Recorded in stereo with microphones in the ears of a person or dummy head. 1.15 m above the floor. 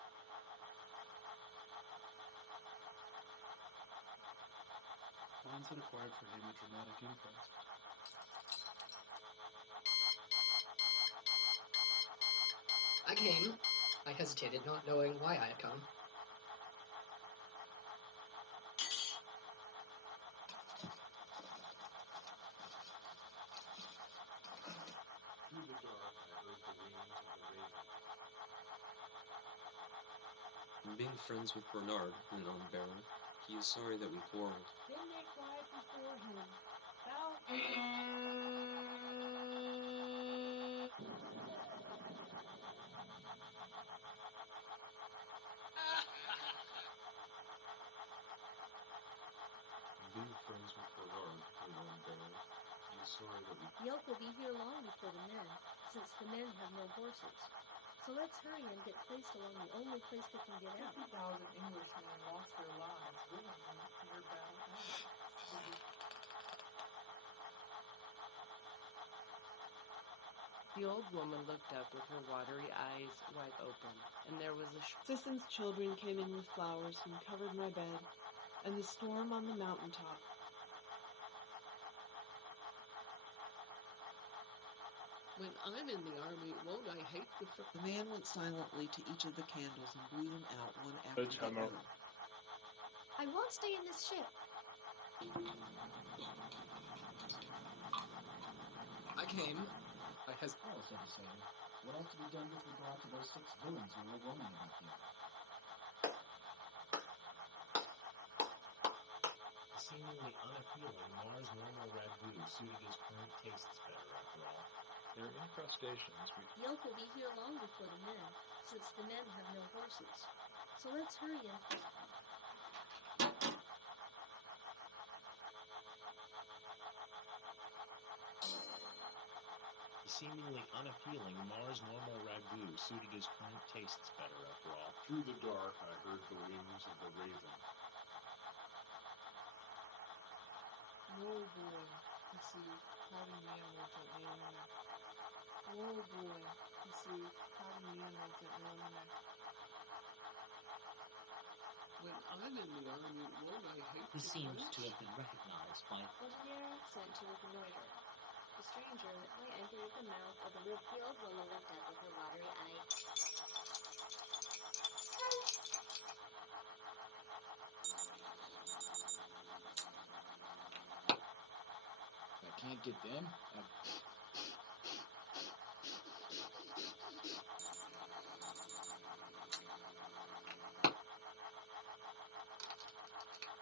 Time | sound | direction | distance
5.4 | a man speaking | 35° right (ahead or behind) | 1.0 m
8.1 | keys jangling | 15° left (ahead or behind) | 0.5 m
9.8 | an alarm clock | 65° left (ahead or behind) | 1.5 m
13.1 | a man speaking | 45° left (ahead or behind) | 1.4 m
18.8 | cutlery clinking | 55° left (ahead or behind) | 0.7 m
20.5 | a drawer | 5° right (ahead or behind) | 1.4 m
25.4 | a man speaking | 70° right (ahead or behind) | 0.9 m
30.8 | a man speaking | 55° left (ahead or behind) | 0.8 m
34.9 | a woman speaking | 40° left (ahead or behind) | 1.0 m
37.5 | a violin | 25° left (ahead or behind) | 1.2 m
41.0 | an explosion | 55° right (ahead or behind) | 0.6 m
45.8 | laughter | 50° left (ahead or behind) | 0.7 m
50.0 | a man speaking | 10° left (ahead or behind) | 1.8 m
53.8 | a woman speaking | 50° left (ahead or behind) | 0.6 m
60.8 | a woman speaking | 15° left (ahead or behind) | 1.3 m
64.8 | a squeak | 30° left (ahead or behind) | 0.6 m
70.8 | a woman speaking | 55° left (ahead or behind) | 0.5 m
75.0 | a woman speaking | 30° left (ahead or behind) | 0.7 m
85.4 | a woman speaking | 5° left (ahead or behind) | 0.6 m
87.7 | a woman speaking | 25° left (ahead or behind) | 0.6 m
91.2 | hammering | 5° left (ahead or behind) | 0.9 m
93.2 | a woman speaking | 70° left (ahead or behind) | 0.6 m
95.2 | chewing | 30° right (ahead or behind) | 0.5 m
99.2 | a man speaking | 75° left (ahead or behind) | 0.8 m
100.6 | a man speaking | 25° right (ahead or behind) | 1.2 m
106.0 | a clap | 15° right (ahead or behind) | 1.1 m
109.7 | a man speaking | 75° left (ahead or behind) | 1.8 m
115.2 | a man speaking | 5° right (ahead or behind) | 0.5 m
116.6 | a woman speaking | 50° left (ahead or behind) | 0.7 m
121.7 | a door slam | 60° right (ahead or behind) | 0.7 m
128.4 | a chime | 20° left (ahead or behind) | 0.6 m
130.0 | a man speaking | 35° left (ahead or behind) | 0.5 m
135.0 | a man speaking | 75° left (ahead or behind) | 1.2 m
141.1 | a woman speaking | 70° left (ahead or behind) | 0.8 m
145.7 | a woman speaking | 20° right (ahead or behind) | 0.6 m
152.0 | a woman speaking | 70° right (ahead or behind) | 0.7 m
154.1 | a man speaking | 35° right (ahead or behind) | 0.7 m
156.2 | a woman speaking | 45° left (ahead or behind) | 1.4 m
160.9 | a woman speaking | 30° left (ahead or behind) | 1.5 m
162.9 | keys jangling | 80° left | 1.6 m
165.2 | a flute | 20° left (ahead or behind) | 1.7 m
167.8 | an alarm | 30° right (ahead or behind) | 1.0 m
172.4 | a man speaking | 25° left (ahead or behind) | 0.9 m
173.8 | breathing | 15° left (ahead or behind) | 0.5 m
177.6 | an alarm | 45° right (ahead or behind) | 0.8 m
182.5 | a crack | 70° right (ahead or behind) | 0.7 m